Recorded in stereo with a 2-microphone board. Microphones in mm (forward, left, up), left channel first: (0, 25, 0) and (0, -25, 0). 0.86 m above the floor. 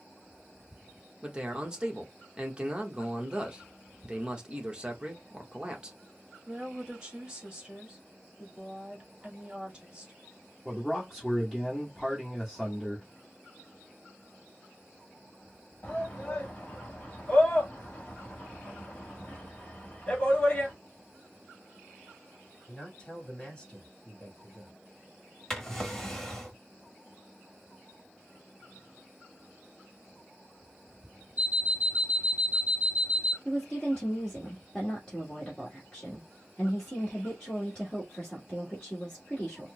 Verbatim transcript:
But they are unstable and cannot go on thus. They must either separate or collapse. There were the two sisters, the bride and the artist. For the rocks were again parting asunder. Do not tell the master, he begged the girl. He was given to musing, but not to avoidable action, and he seemed habitually to hope for something which he was pretty sure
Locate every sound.
1.2 s a man speaking: 15° right (ahead or behind), 1.0 m
6.5 s a woman speaking: 15° right (ahead or behind), 2.0 m
10.7 s a man speaking: centre (ahead or behind), 1.6 m
15.8 s a shout: 25° left (ahead or behind), 1.5 m
22.7 s a man speaking: 15° left (ahead or behind), 1.7 m
25.5 s a drawer: 10° left (ahead or behind), 1.2 m
31.4 s an alarm clock: 35° right (ahead or behind), 0.9 m
33.5 s a woman speaking: 10° left (ahead or behind), 1.4 m